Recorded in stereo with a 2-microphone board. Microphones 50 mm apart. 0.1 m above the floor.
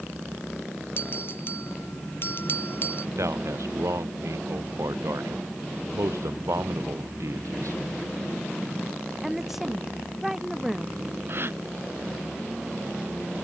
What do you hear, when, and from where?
1.0 s a bell: 50° left (ahead or behind)
3.2 s a man speaking: 80° right
9.2 s a woman speaking: 5° right (ahead or behind)
11.3 s a gasp: 55° right (ahead or behind)